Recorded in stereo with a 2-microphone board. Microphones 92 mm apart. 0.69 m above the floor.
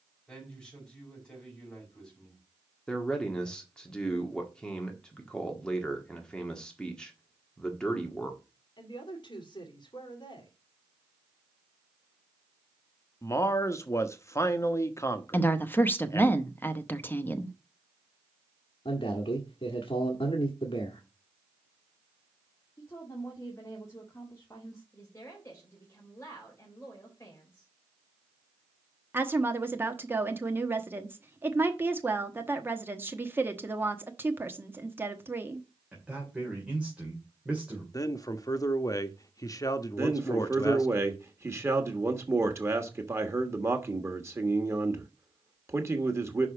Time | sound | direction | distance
0.3 | a man speaking | 10° left (ahead or behind) | 5 m
2.9 | a man speaking | 10° left (ahead or behind) | 1.4 m
8.8 | a woman speaking | 55° left (ahead or behind) | 2.5 m
13.2 | a man speaking | 30° left (ahead or behind) | 0.8 m
15.3 | a woman speaking | 20° left (ahead or behind) | 0.8 m
18.9 | a man speaking | 65° left (ahead or behind) | 1.2 m
22.8 | a woman speaking | 30° left (ahead or behind) | 1.7 m
24.9 | a woman speaking | 25° left (ahead or behind) | 3.5 m
29.1 | a woman speaking | 25° right (ahead or behind) | 1.0 m
35.9 | a man speaking | 10° right (ahead or behind) | 2.5 m
37.9 | a man speaking | 40° left (ahead or behind) | 0.8 m
40.0 | a man speaking | 25° right (ahead or behind) | 1.2 m